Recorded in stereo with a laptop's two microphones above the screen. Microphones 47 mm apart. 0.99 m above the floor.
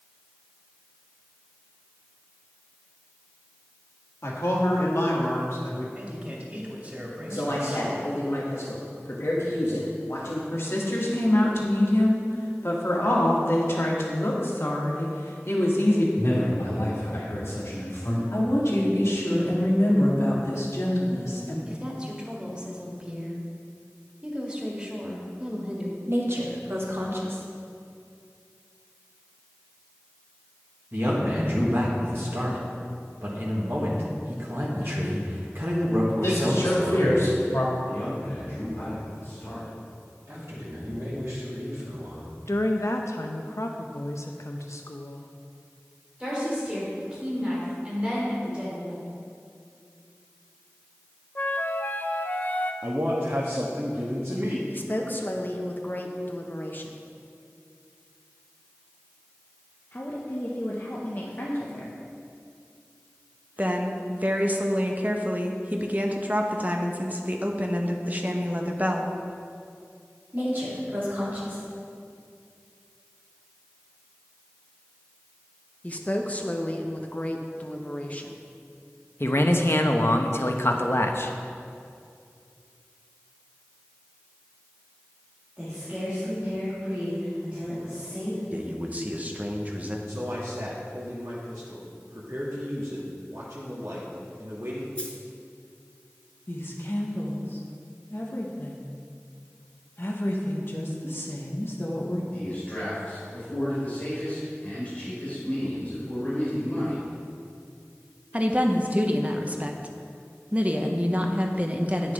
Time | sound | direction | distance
4.2 | a man speaking | 70° left (ahead or behind) | 2 m
6.0 | a man speaking | 30° right (ahead or behind) | 2.5 m
7.3 | a man speaking | 65° left (ahead or behind) | 1.2 m
10.5 | a woman speaking | 55° left (ahead or behind) | 1.8 m
16.2 | a man speaking | 70° left (ahead or behind) | 2 m
18.3 | a woman speaking | 75° left (ahead or behind) | 1.8 m
21.7 | a woman speaking | 20° right (ahead or behind) | 1.9 m
26.1 | a woman speaking | 55° right (ahead or behind) | 1.8 m
30.9 | a man speaking | 50° right (ahead or behind) | 1.6 m
36.2 | a man speaking | 65° left (ahead or behind) | 2.5 m
37.8 | a man speaking | 35° left (ahead or behind) | 2.5 m
40.3 | a man speaking | 70° right (ahead or behind) | 2.5 m
42.5 | a woman speaking | 75° left (ahead or behind) | 0.5 m
46.2 | a woman speaking | 25° right (ahead or behind) | 2.5 m
51.4 | a flute | 35° left (ahead or behind) | 0.6 m
52.8 | a man speaking | 55° right (ahead or behind) | 1.1 m
54.7 | a woman speaking | 40° left (ahead or behind) | 0.9 m
59.9 | a woman speaking | 45° left (ahead or behind) | 0.9 m
63.6 | a woman speaking | 35° right (ahead or behind) | 0.7 m
70.3 | a woman speaking | 40° right (ahead or behind) | 3 m
75.8 | a woman speaking | 30° left (ahead or behind) | 0.7 m
79.2 | a man speaking | 55° left (ahead or behind) | 0.8 m
85.6 | a woman speaking | 30° right (ahead or behind) | 2 m
88.5 | a man speaking | 35° right (ahead or behind) | 0.9 m
90.1 | a man speaking | 80° right | 1.7 m
95.0 | a dropped coin | 25° left (ahead or behind) | 1.1 m
96.5 | a woman speaking | 45° left (ahead or behind) | 1.0 m
102.3 | a man speaking | 25° left (ahead or behind) | 4 m
108.3 | a woman speaking | 30° right (ahead or behind) | 0.8 m